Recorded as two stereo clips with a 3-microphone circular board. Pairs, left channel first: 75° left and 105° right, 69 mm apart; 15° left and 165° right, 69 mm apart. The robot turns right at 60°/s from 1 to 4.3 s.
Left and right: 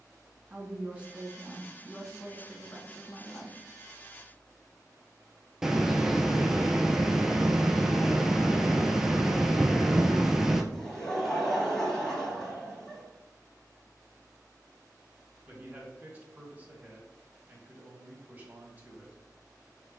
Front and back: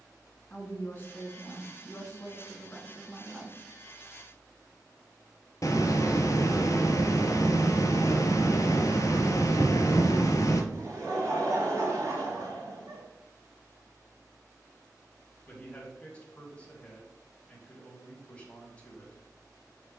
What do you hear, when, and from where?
0.5 s a woman speaking: 35° right, 2 m; by 3.6 s 120° left, 2 m
5.6 s a hiss: 20° right, 0.8 m
10.7 s laughter: 155° left, 3 m
15.5 s a man speaking: 50° right, 2 m